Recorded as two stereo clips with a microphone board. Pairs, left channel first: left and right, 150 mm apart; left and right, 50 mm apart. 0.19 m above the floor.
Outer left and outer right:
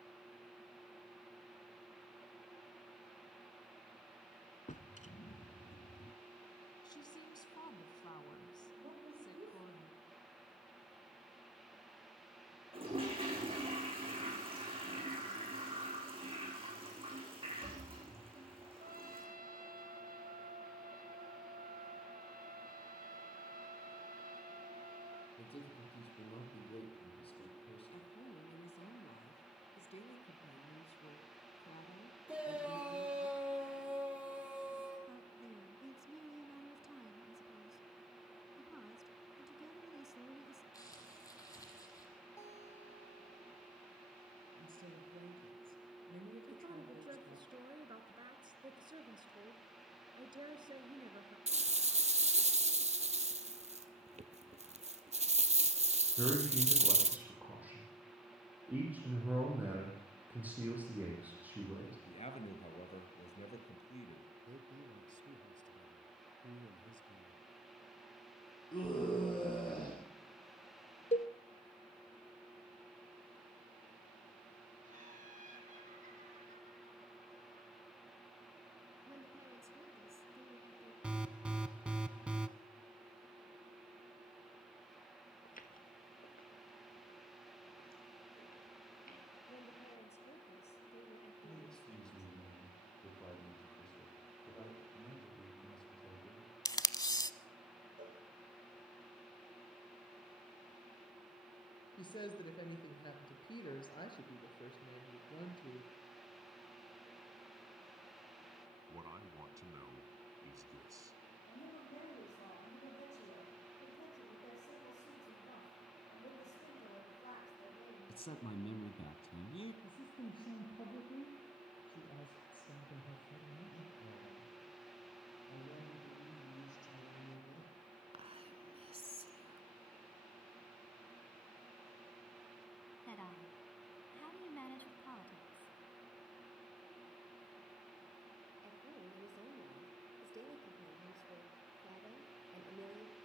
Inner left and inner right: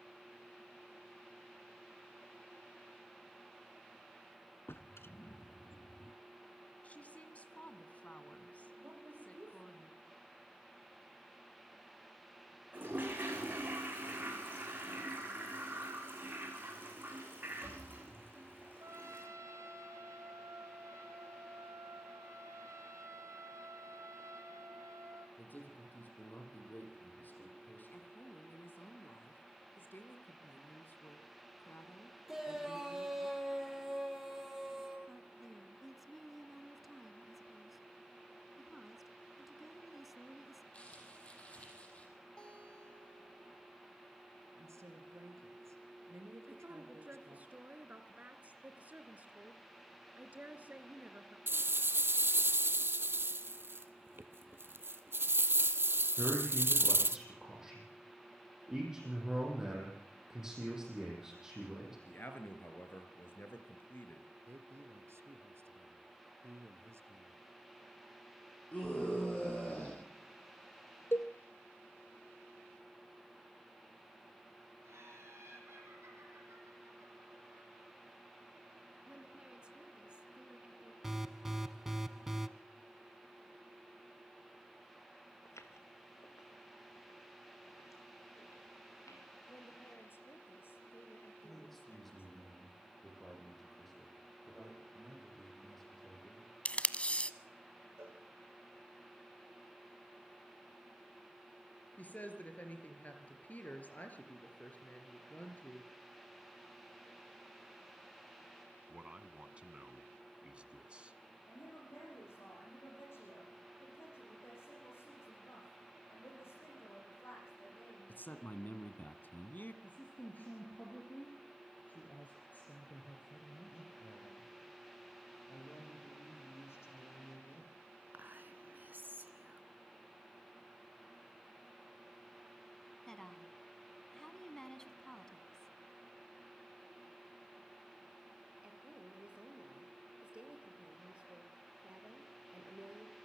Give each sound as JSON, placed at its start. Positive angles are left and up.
{"t": 4.7, "sound": "a drawer", "side_deg": 55, "distance_m": 0.7}
{"t": 6.8, "sound": "a woman speaking", "side_deg": 30, "distance_m": 1.8}
{"t": 8.8, "sound": "a woman speaking", "side_deg": -40, "distance_m": 8.5}
{"t": 12.7, "sound": "a toilet flushing", "side_deg": -40, "distance_m": 6.0}
{"t": 18.8, "sound": "a trumpet", "side_deg": -80, "distance_m": 2.0}
{"t": 25.4, "sound": "a man speaking", "side_deg": 40, "distance_m": 6.5}
{"t": 27.9, "sound": "a woman speaking", "side_deg": 45, "distance_m": 1.9}
{"t": 32.3, "sound": "a shout", "side_deg": -10, "distance_m": 6.5}
{"t": 35.1, "sound": "a woman speaking", "side_deg": -5, "distance_m": 1.4}
{"t": 40.7, "sound": "crumpling", "side_deg": 25, "distance_m": 6.0}
{"t": 42.4, "sound": "a guitar", "side_deg": 15, "distance_m": 7.5}
{"t": 44.5, "sound": "a woman speaking", "side_deg": -70, "distance_m": 4.0}
{"t": 46.5, "sound": "a woman speaking", "side_deg": -30, "distance_m": 2.0}
{"t": 51.5, "sound": "a rattle", "side_deg": -50, "distance_m": 1.1}
{"t": 56.2, "sound": "a man speaking", "side_deg": -10, "distance_m": 7.0}
{"t": 62.1, "sound": "a man speaking", "side_deg": 45, "distance_m": 3.0}
{"t": 64.5, "sound": "a man speaking", "side_deg": -55, "distance_m": 2.0}
{"t": 68.7, "sound": "a scream", "side_deg": 30, "distance_m": 7.0}
{"t": 71.1, "sound": "a cowbell", "side_deg": 55, "distance_m": 0.9}
{"t": 74.8, "sound": "laughter", "side_deg": -60, "distance_m": 8.5}
{"t": 79.1, "sound": "a woman speaking", "side_deg": -20, "distance_m": 2.0}
{"t": 81.0, "sound": "an alarm", "side_deg": -5, "distance_m": 1.0}
{"t": 85.5, "sound": "footsteps", "side_deg": 65, "distance_m": 2.5}
{"t": 89.5, "sound": "a woman speaking", "side_deg": 45, "distance_m": 3.0}
{"t": 91.4, "sound": "a man speaking", "side_deg": 5, "distance_m": 9.5}
{"t": 96.7, "sound": "tape being pulled", "side_deg": 25, "distance_m": 0.9}
{"t": 98.0, "sound": "a cowbell", "side_deg": -65, "distance_m": 5.5}
{"t": 102.0, "sound": "a woman speaking", "side_deg": 30, "distance_m": 3.0}
{"t": 108.9, "sound": "a man speaking", "side_deg": -25, "distance_m": 1.5}
{"t": 111.5, "sound": "a woman speaking", "side_deg": 50, "distance_m": 8.5}
{"t": 118.1, "sound": "a man speaking", "side_deg": 40, "distance_m": 1.4}
{"t": 119.8, "sound": "a woman speaking", "side_deg": 35, "distance_m": 3.5}
{"t": 123.7, "sound": "a man speaking", "side_deg": 55, "distance_m": 7.0}
{"t": 128.1, "sound": "whispering", "side_deg": -40, "distance_m": 2.0}
{"t": 133.1, "sound": "a woman speaking", "side_deg": 10, "distance_m": 1.3}
{"t": 138.6, "sound": "a woman speaking", "side_deg": -20, "distance_m": 4.0}